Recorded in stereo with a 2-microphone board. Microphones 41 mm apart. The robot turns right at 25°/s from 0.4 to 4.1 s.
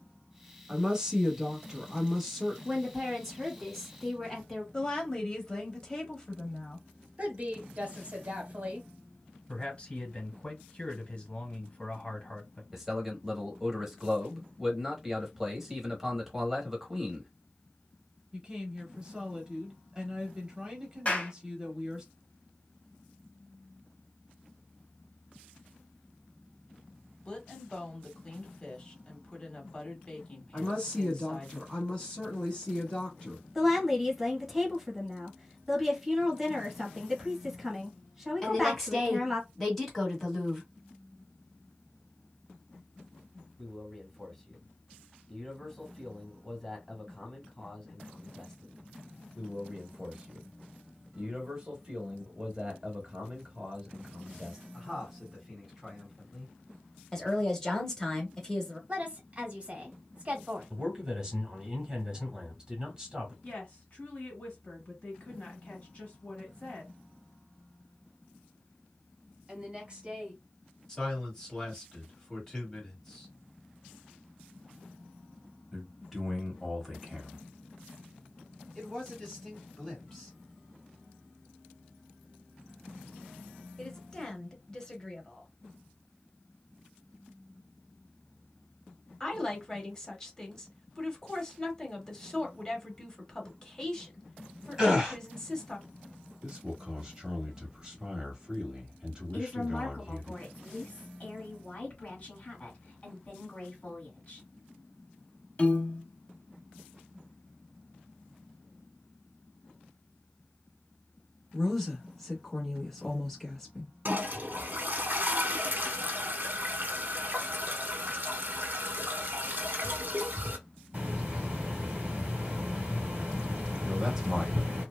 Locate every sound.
0.7 s a woman speaking: 20° right (ahead or behind), 1.0 m; by 2.5 s centre (ahead or behind), 1.0 m
2.6 s a woman speaking: 20° right, 1.7 m; by 4.6 s 15° left, 1.7 m
4.7 s a woman speaking: 20° left (ahead or behind), 1.0 m
7.2 s a woman speaking: 40° right (ahead or behind), 1.1 m
9.5 s a man speaking: 30° left (ahead or behind), 1.4 m
12.7 s a man speaking: 10° right (ahead or behind), 1.0 m
18.3 s a woman speaking: 20° right (ahead or behind), 0.9 m
21.1 s a clap: 35° left (ahead or behind), 1.2 m
27.2 s a woman speaking: 25° left (ahead or behind), 1.0 m
30.5 s a woman speaking: 20° left (ahead or behind), 1.2 m
33.5 s a woman speaking: 5° right (ahead or behind), 1.1 m
38.4 s a woman speaking: 5° left (ahead or behind), 1.3 m
43.6 s a man speaking: 10° left (ahead or behind), 1.1 m
49.4 s a man speaking: 15° right (ahead or behind), 0.9 m
54.7 s a man speaking: 5° right (ahead or behind), 1.7 m
57.1 s a woman speaking: 15° left (ahead or behind), 0.9 m
58.9 s a woman speaking: 30° right (ahead or behind), 1.4 m
60.7 s a man speaking: 20° right (ahead or behind), 1.2 m
63.4 s a woman speaking: 35° left (ahead or behind), 1.5 m
69.5 s a woman speaking: 25° right (ahead or behind), 1.4 m
70.9 s a man speaking: 15° left (ahead or behind), 1.5 m
75.7 s a man speaking: centre (ahead or behind), 1.3 m
78.8 s a man speaking: 15° left (ahead or behind), 1.7 m
83.8 s a woman speaking: 15° left (ahead or behind), 0.9 m
89.2 s a woman speaking: 15° left (ahead or behind), 0.9 m
94.8 s a gasp: 10° right (ahead or behind), 1.8 m
96.4 s a man speaking: 20° right (ahead or behind), 0.9 m
99.3 s a woman speaking: 40° left (ahead or behind), 1.5 m
105.6 s a piano: 35° left (ahead or behind), 0.7 m
111.5 s a woman speaking: 5° left (ahead or behind), 1.0 m
114.0 s a toilet flushing: 55° right (ahead or behind), 0.5 m
120.9 s a hiss: 40° right (ahead or behind), 1.3 m
123.8 s a man speaking: 15° right (ahead or behind), 0.9 m